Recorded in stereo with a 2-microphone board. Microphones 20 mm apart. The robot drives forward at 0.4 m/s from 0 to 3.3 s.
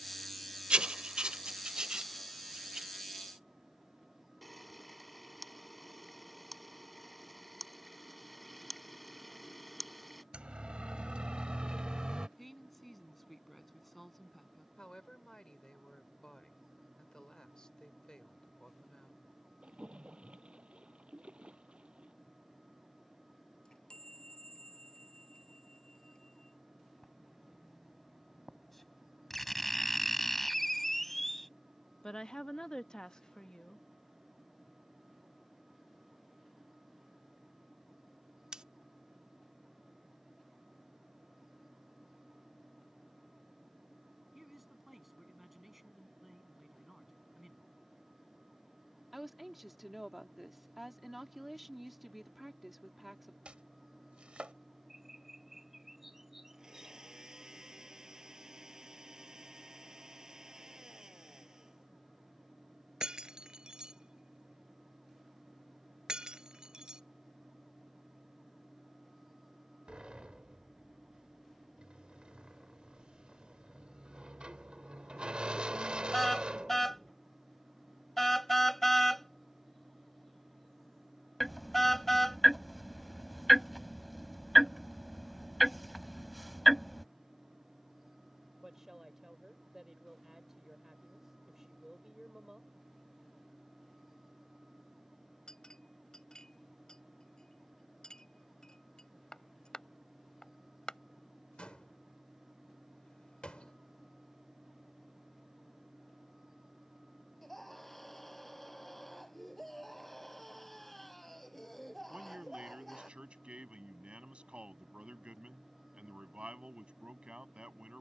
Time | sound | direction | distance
0.7 | writing | 65° right (ahead or behind) | ?
4.4 | a camera shutter | 10° left (ahead or behind) | ?
10.3 | a siren | 75° right (ahead or behind) | ?
12.4 | a woman speaking | 5° left (ahead or behind) | ?
14.8 | a woman speaking | 45° left (ahead or behind) | ?
19.6 | a splash | 85° right | ?
23.6 | a chime | 50° left (ahead or behind) | ?
27.0 | writing | 10° left (ahead or behind) | ?
32.0 | a woman speaking | 40° left (ahead or behind) | ?
38.5 | scissors | 50° right (ahead or behind) | ?
44.3 | a man speaking | 10° right (ahead or behind) | ?
49.1 | a woman speaking | 5° right (ahead or behind) | ?
53.5 | chopping | 75° right (ahead or behind) | ?
54.9 | a bird | 20° right (ahead or behind) | ?
56.5 | a blender | 35° right (ahead or behind) | ?
63.0 | breaking glass | 40° right (ahead or behind) | ?
69.9 | a sliding door | 65° right (ahead or behind) | ?
76.1 | a car horn | 10° left (ahead or behind) | ?
81.4 | ticking | 5° left (ahead or behind) | ?
88.6 | a woman speaking | 25° right (ahead or behind) | ?
95.5 | a clink | 50° left (ahead or behind) | ?
101.6 | a door slam | 80° left | ?
107.4 | a scream | 15° left (ahead or behind) | ?
112.1 | a man speaking | 80° right | ?